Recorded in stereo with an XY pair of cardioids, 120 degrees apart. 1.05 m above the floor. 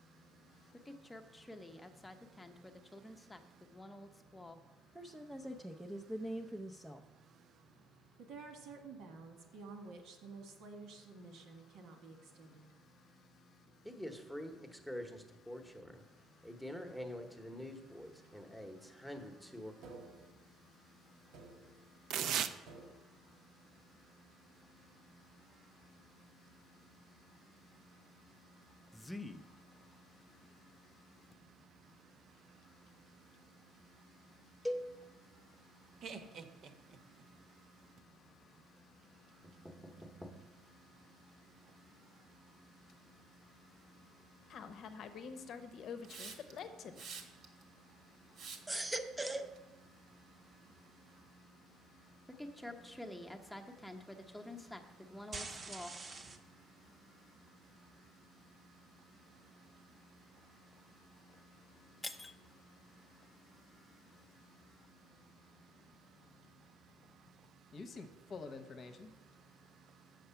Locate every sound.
0.7 s a woman speaking: 15° left, 0.8 m
5.0 s a woman speaking: straight ahead, 0.5 m
8.2 s a woman speaking: 70° right, 1.6 m
13.8 s a man speaking: 5° left, 1.1 m
19.8 s tapping: 70° right, 1.4 m
22.1 s tearing paper: 65° right, 0.5 m
28.9 s a man speaking: 10° left, 0.5 m
34.6 s a cowbell: straight ahead, 0.7 m
36.0 s laughter: 50° right, 1.1 m
39.4 s knocking: 5° left, 1.0 m
44.5 s a woman speaking: 60° left, 0.8 m
46.0 s a hiss: 60° right, 1.3 m
48.7 s a baby crying: 10° right, 0.6 m
52.3 s a woman speaking: 5° left, 0.9 m
55.3 s frying: 30° right, 0.9 m
62.0 s breaking glass: 20° left, 0.6 m
67.7 s a man speaking: 45° left, 0.9 m